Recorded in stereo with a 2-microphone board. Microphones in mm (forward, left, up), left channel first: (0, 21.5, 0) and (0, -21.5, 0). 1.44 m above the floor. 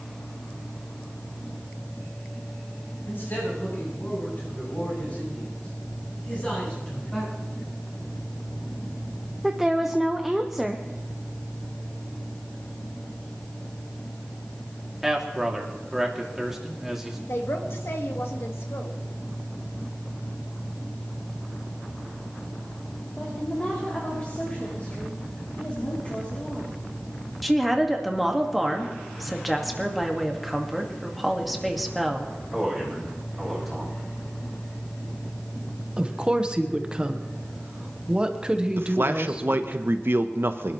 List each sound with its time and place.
3.1 s a man speaking: 55° left (ahead or behind), 7.5 m; by 7.5 s 20° left (ahead or behind), 11 m
9.4 s a woman speaking: 5° right (ahead or behind), 0.8 m
15.0 s a man speaking: 10° right (ahead or behind), 2.5 m
17.3 s a woman speaking: 80° left, 1.8 m
23.2 s a woman speaking: 30° left (ahead or behind), 3 m
27.4 s a woman speaking: centre (ahead or behind), 1.8 m
32.5 s a man speaking: centre (ahead or behind), 7.5 m
36.0 s a woman speaking: 20° right (ahead or behind), 1.2 m
38.8 s a man speaking: 60° right (ahead or behind), 0.9 m